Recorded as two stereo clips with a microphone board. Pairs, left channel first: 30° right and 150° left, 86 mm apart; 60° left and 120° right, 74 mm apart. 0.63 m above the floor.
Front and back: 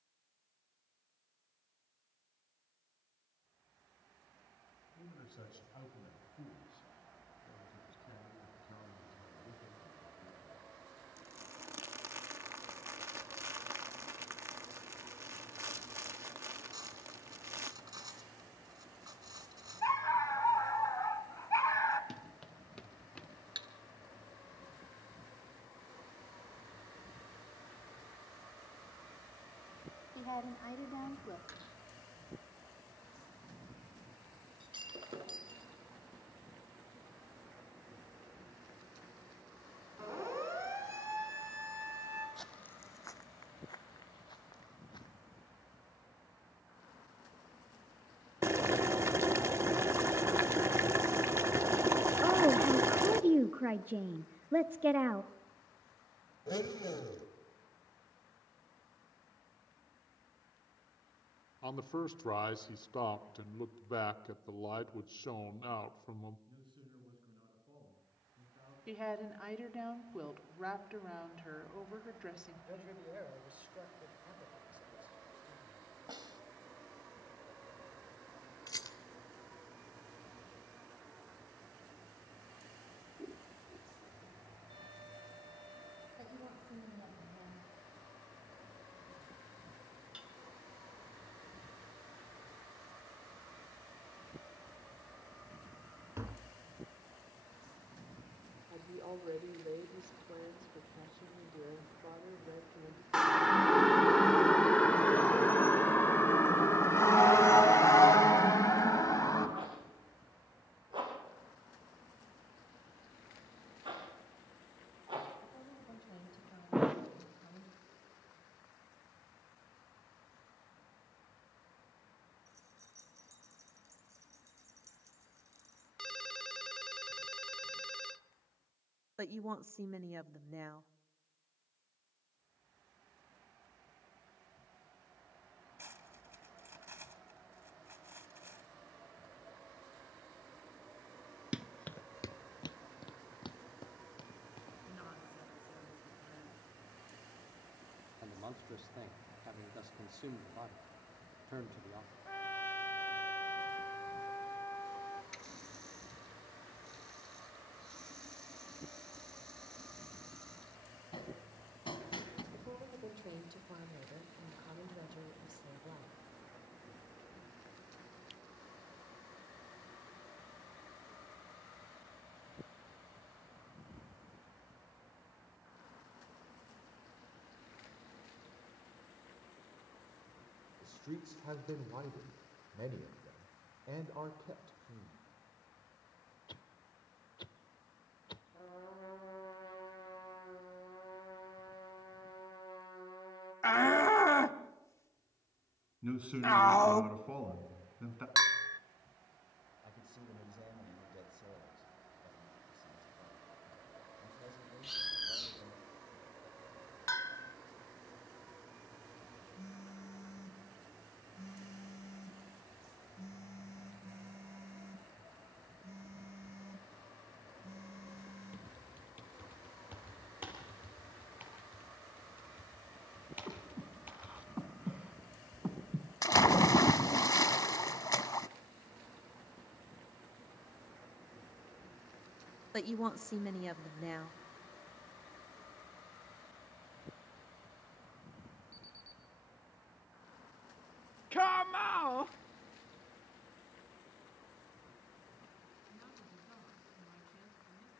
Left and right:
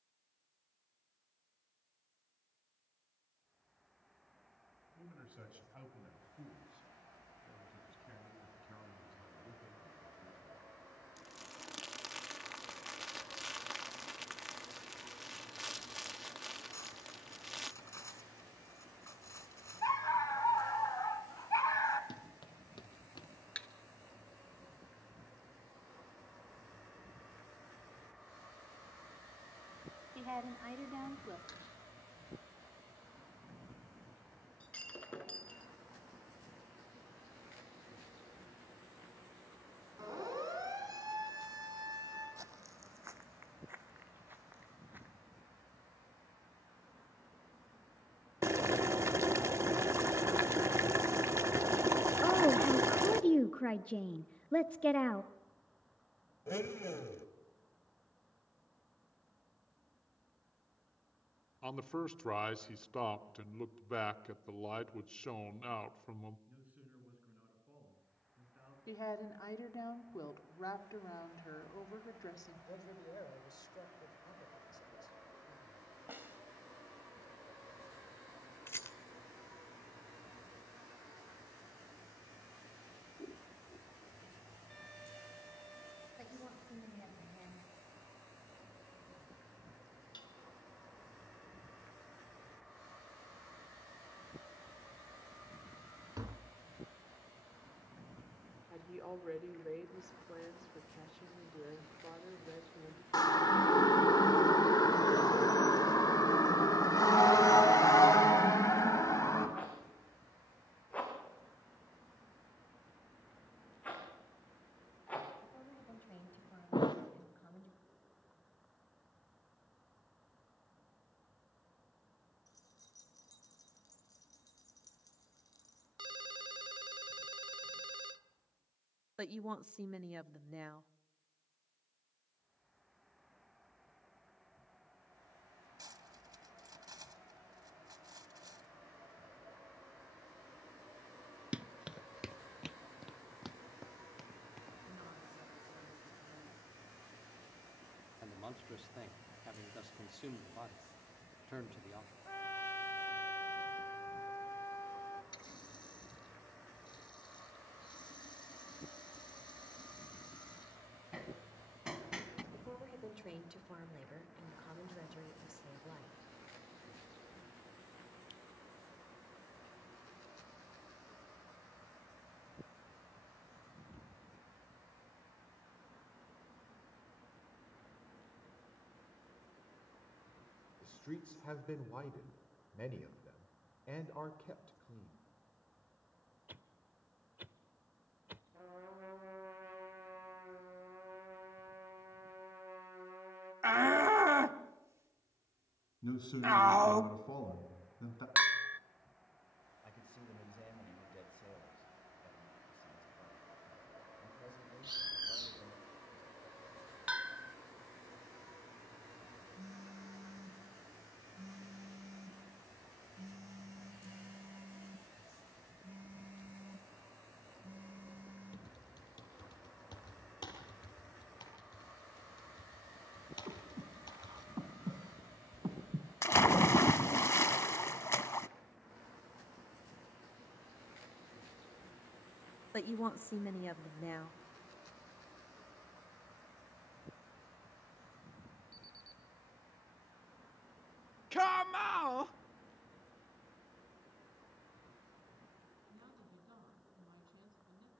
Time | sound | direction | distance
5.0 | a man speaking | 50° right | 4.5 m
11.2 | crumpling | 155° left | 1.4 m
16.7 | cutlery clinking | 110° left | 4 m
19.8 | a dog barking | 20° left | 1.9 m
22.1 | running footsteps | 60° left | 5.5 m
23.6 | a thud | 135° left | 1.9 m
30.1 | a woman speaking | 55° right | 1.6 m
31.5 | a thud | 90° left | 10 m
34.6 | breaking glass | 135° left | 4 m
40.0 | a siren | 155° right | 8.5 m
42.4 | footsteps | 120° right | 0.8 m
48.4 | boiling | 160° right | 1.2 m
52.2 | a woman speaking | 115° left | 0.8 m
56.5 | a blender | 5° left | 1.9 m
61.6 | a man speaking | 15° right | 1.1 m
66.5 | a man speaking | 170° left | 8 m
68.9 | a woman speaking | 75° left | 1.9 m
72.7 | a man speaking | 80° left | 3 m
76.1 | a snare drum | straight behind | 3.5 m
78.7 | a rattle | 5° left | 2.5 m
83.2 | scissors | 75° left | 1.0 m
84.7 | a violin | 140° left | 8 m
86.2 | a woman speaking | 145° left | 4 m
90.1 | dishes clattering | 70° left | 5 m
96.2 | tapping | 155° right | 1.3 m
98.7 | a woman speaking | 155° left | 2 m
103.1 | a siren | 70° left | 2.5 m
109.6 | a zipper | 130° left | 8.5 m
115.4 | a woman speaking | 5° right | 4.5 m
116.7 | a thud | 70° left | 2.5 m
122.5 | keys jangling | 95° left | 5 m
126.0 | a ringtone | 115° right | 0.8 m
129.2 | a woman speaking | straight behind | 0.6 m
135.8 | cutlery clinking | 150° right | 2 m
141.5 | running footsteps | 165° right | 0.6 m
144.9 | a woman speaking | 135° right | 9.5 m
148.2 | a man speaking | 155° left | 1.8 m
152.2 | a trumpet | 20° left | 0.6 m
155.3 | a running tap | 55° left | 6.5 m
161.1 | hammering | 40° right | 4 m
162.5 | a woman speaking | 160° left | 2.5 m
168.3 | a finger snap | 60° left | 1.5 m
173.9 | a cupboard door | 135° left | 5.5 m
180.8 | a man speaking | 130° left | 1.8 m
186.5 | a whoosh | 60° right | 0.5 m
188.5 | a trumpet | 65° right | 9.5 m
193.6 | a shout | 75° right | 1.3 m
196.0 | a man speaking | 75° left | 6 m
198.4 | a bell | 175° left | 0.6 m
199.8 | a man speaking | 135° left | 3 m
204.8 | a bird | 125° right | 1.1 m
207.1 | a bell | 55° right | 0.7 m
209.6 | a phone buzzing | 80° right | 3.5 m
214.0 | a phone buzzing | 170° right | 1.1 m
218.5 | typing on a keyboard | 80° left | 7 m
223.5 | breathing | 135° right | 2 m
226.2 | a splash | 10° left | 1.0 m
232.7 | a woman speaking | 50° left | 0.7 m
238.7 | an alarm clock | 160° right | 5.5 m
241.3 | a shout | 20° right | 0.6 m
245.9 | a woman speaking | 110° right | 6.5 m